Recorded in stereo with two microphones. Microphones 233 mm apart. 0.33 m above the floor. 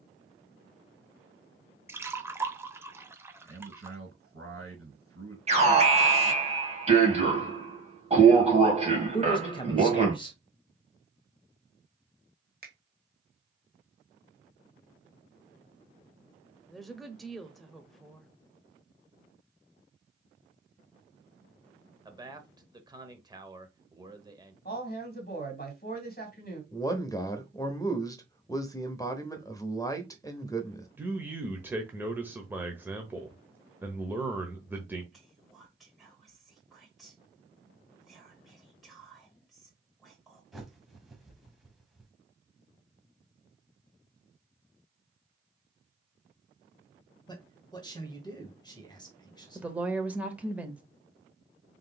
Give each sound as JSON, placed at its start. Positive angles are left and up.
{"t": 1.9, "sound": "a splash", "side_deg": -10, "distance_m": 0.6}
{"t": 3.5, "sound": "a man speaking", "side_deg": -65, "distance_m": 3.0}
{"t": 5.5, "sound": "an alarm", "side_deg": -30, "distance_m": 2.0}
{"t": 9.1, "sound": "a man speaking", "side_deg": 20, "distance_m": 1.2}
{"t": 12.6, "sound": "a finger snap", "side_deg": -40, "distance_m": 1.1}
{"t": 16.7, "sound": "a woman speaking", "side_deg": 0, "distance_m": 0.9}
{"t": 22.1, "sound": "a man speaking", "side_deg": -15, "distance_m": 1.0}
{"t": 24.6, "sound": "a man speaking", "side_deg": 40, "distance_m": 1.9}
{"t": 26.7, "sound": "a man speaking", "side_deg": 15, "distance_m": 0.8}
{"t": 31.0, "sound": "a man speaking", "side_deg": -10, "distance_m": 0.9}
{"t": 35.1, "sound": "whispering", "side_deg": 0, "distance_m": 1.3}
{"t": 40.5, "sound": "a bird", "side_deg": 0, "distance_m": 1.4}
{"t": 47.3, "sound": "a man speaking", "side_deg": 20, "distance_m": 1.4}
{"t": 49.5, "sound": "a woman speaking", "side_deg": -5, "distance_m": 0.8}